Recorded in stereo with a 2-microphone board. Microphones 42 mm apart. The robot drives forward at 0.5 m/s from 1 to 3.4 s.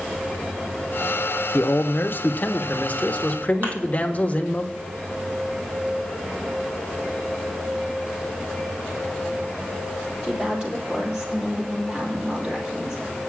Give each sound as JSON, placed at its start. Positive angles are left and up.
{"t": 1.5, "sound": "a man speaking", "side_deg": 60, "distance_m": 0.8}
{"t": 3.6, "sound": "a thud", "side_deg": -50, "distance_m": 2.0}
{"t": 10.2, "sound": "a woman speaking", "side_deg": -30, "distance_m": 3.0}